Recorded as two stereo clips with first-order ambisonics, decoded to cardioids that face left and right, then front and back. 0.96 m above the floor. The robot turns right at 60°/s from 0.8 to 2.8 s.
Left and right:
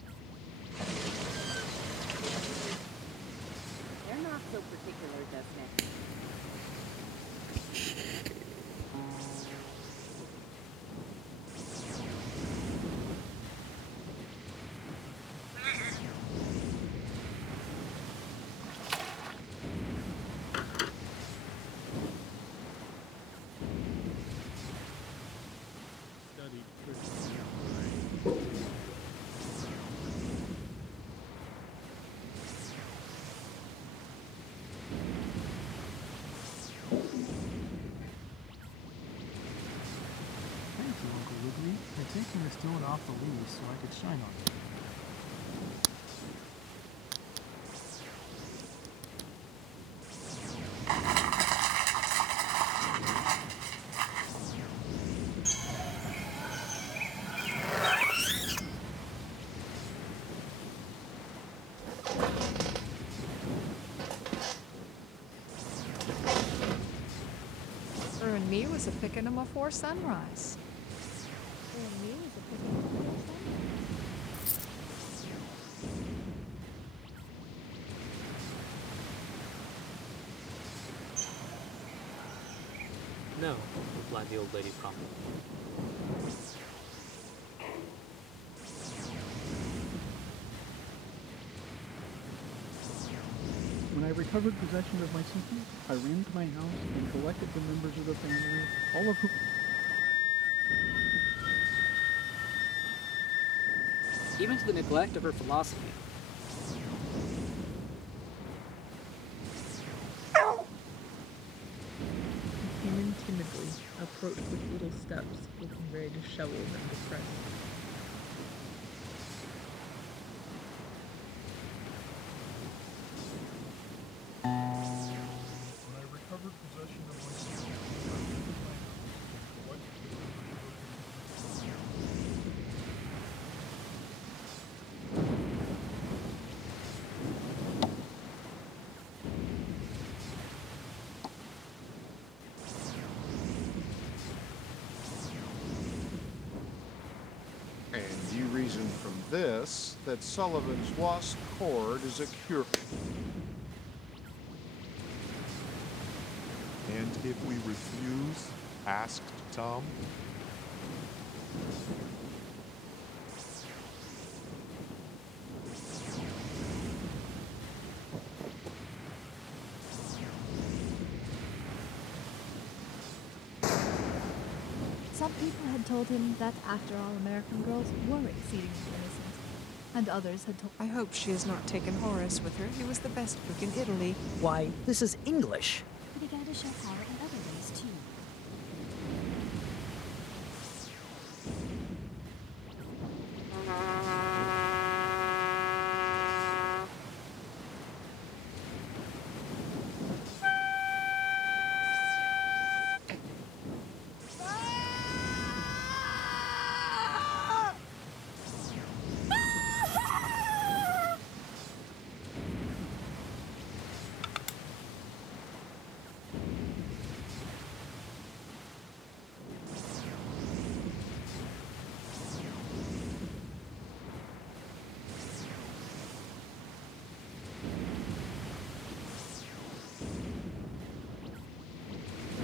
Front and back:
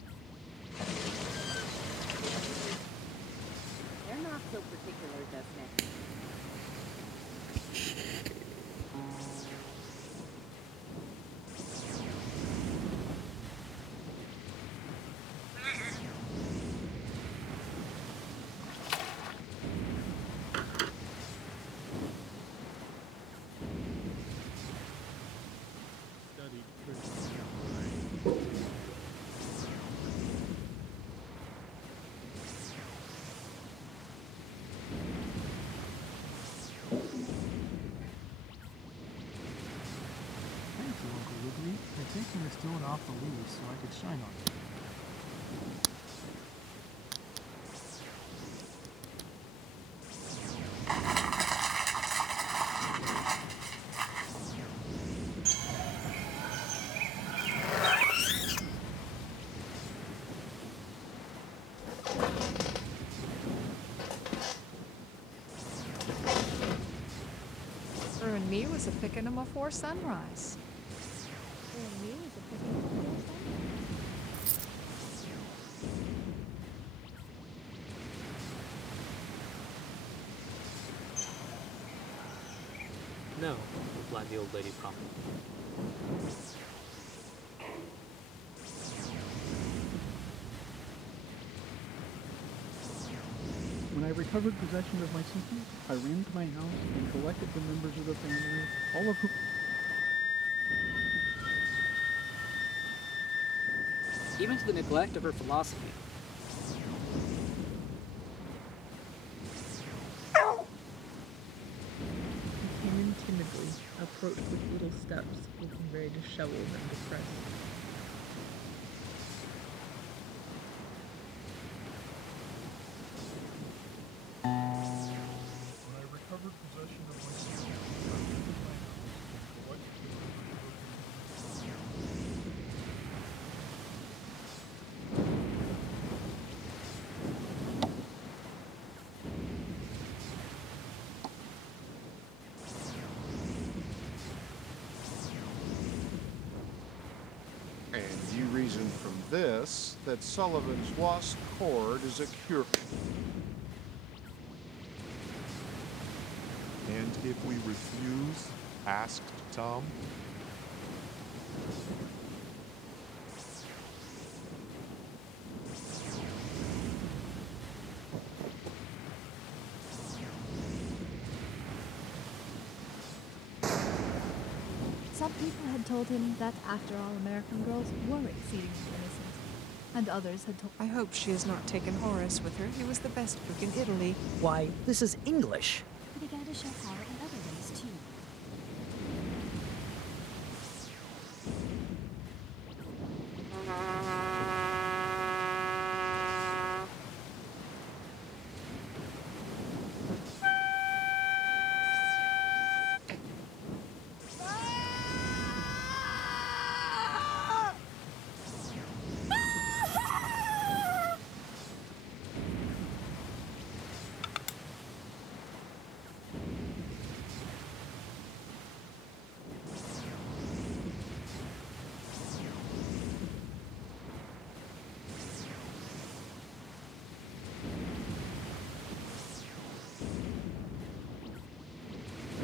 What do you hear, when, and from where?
4.0 s a woman speaking: 95° right
5.8 s writing: 135° right
8.9 s a guitar: 120° right
15.6 s a cat meowing: 110° right
18.6 s a splash: 15° right
20.5 s a door slam: 140° left
26.1 s a man speaking: 135° left
28.2 s a toilet flushing: 160° left
36.9 s a toilet flushing: 80° left
40.8 s a man speaking: 85° left
44.5 s a camera shutter: 120° right
50.9 s crushing: 105° right
55.5 s a bird: 175° right
57.4 s a zipper: 5° left
61.8 s a squeak: 45° right
68.2 s a woman speaking: 90° left
71.7 s a woman speaking: 105° left
74.3 s a dropped coin: 165° left
81.2 s a bird: 65° right
83.3 s a man speaking: 120° right
87.6 s a clunk: 105° left
93.9 s a man speaking: 120° right
98.3 s a flute: 70° left
104.4 s a man speaking: 50° left
110.3 s a dog barking: 40° right
112.6 s a woman speaking: 160° left
124.4 s a guitar: 30° left
125.8 s a man speaking: 155° left
137.8 s tapping: 110° left
141.2 s tapping: 150° left
147.9 s a man speaking: 155° left
152.7 s a clap: 175° right
156.9 s a man speaking: 160° left
168.1 s crumpling: 160° right
173.6 s a gunshot: 115° left
175.1 s a woman speaking: 55° left
180.8 s a woman speaking: 165° left
184.4 s a man speaking: 145° left
186.2 s a woman speaking: 95° left
193.5 s a trumpet: 115° left
200.4 s a flute: 30° left
203.1 s a door slam: 125° right
204.4 s a shout: 50° left
209.3 s laughter: 125° right
214.2 s crushing: 30° left